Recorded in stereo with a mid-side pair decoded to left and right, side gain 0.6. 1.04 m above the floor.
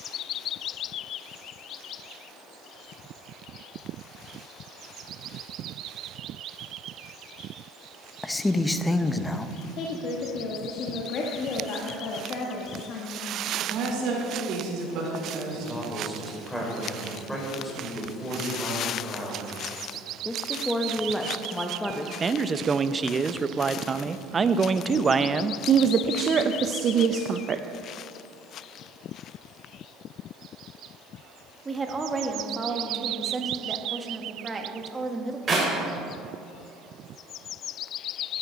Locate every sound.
8.2 s a man speaking: 15° left, 0.7 m
9.8 s a woman speaking: 55° left, 1.3 m
13.6 s a woman speaking: 60° right, 4 m
15.5 s a man speaking: 10° left, 4 m
20.2 s a woman speaking: 10° left, 1.0 m
22.2 s a man speaking: 25° right, 0.6 m
25.7 s a woman speaking: 45° right, 0.6 m
31.6 s a woman speaking: 20° right, 1.5 m
35.5 s a clap: 25° right, 4 m